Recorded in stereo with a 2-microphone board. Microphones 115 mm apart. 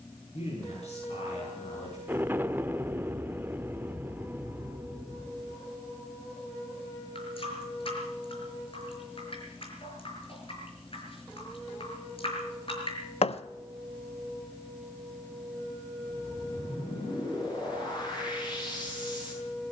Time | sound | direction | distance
0.3 | a man speaking | 70° left (ahead or behind) | 9 m
2.1 | an explosion | 20° right (ahead or behind) | 1.0 m
7.2 | a running tap | 55° left (ahead or behind) | 6 m
13.2 | a thud | 65° left (ahead or behind) | 0.8 m
16.0 | a whoosh | 40° left (ahead or behind) | 8.5 m